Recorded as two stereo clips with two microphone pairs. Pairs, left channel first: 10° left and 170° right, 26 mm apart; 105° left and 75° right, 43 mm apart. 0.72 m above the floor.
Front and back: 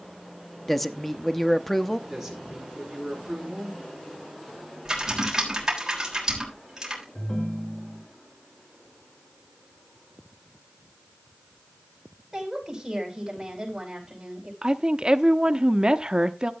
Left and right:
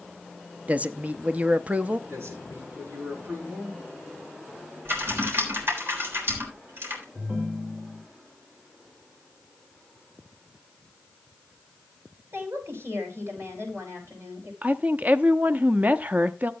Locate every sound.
0.7 s a man speaking: 75° right, 0.6 m
2.1 s a man speaking: 80° right, 5.5 m
4.8 s typing on a keyboard: 100° right, 3.5 m
7.2 s a ringtone: 25° right, 2 m
12.3 s a woman speaking: 95° right, 6 m
14.6 s a woman speaking: 125° right, 0.8 m